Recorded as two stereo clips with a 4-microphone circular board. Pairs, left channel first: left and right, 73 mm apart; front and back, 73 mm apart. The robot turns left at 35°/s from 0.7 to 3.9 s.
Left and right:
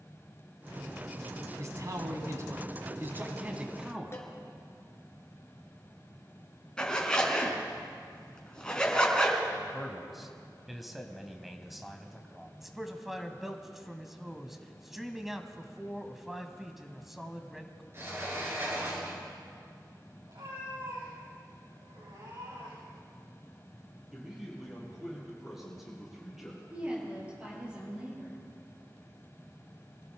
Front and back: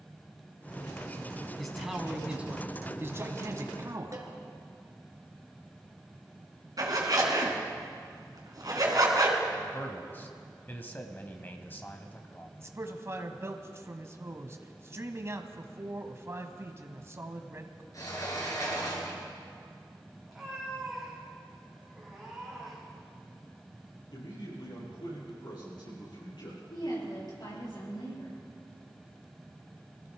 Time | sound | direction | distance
1.6 | a man speaking | 85° right | 1.8 m
4.1 | a snare drum | 140° left | 2.5 m
6.8 | a zipper | 165° left | 2.5 m
9.6 | a man speaking | 5° right | 1.3 m
12.6 | a man speaking | 175° right | 1.2 m
17.9 | a sliding door | 35° right | 3.5 m
20.3 | a cat meowing | 90° right | 6.5 m
24.1 | a man speaking | 5° right | 7 m
26.7 | a woman speaking | 20° right | 5.5 m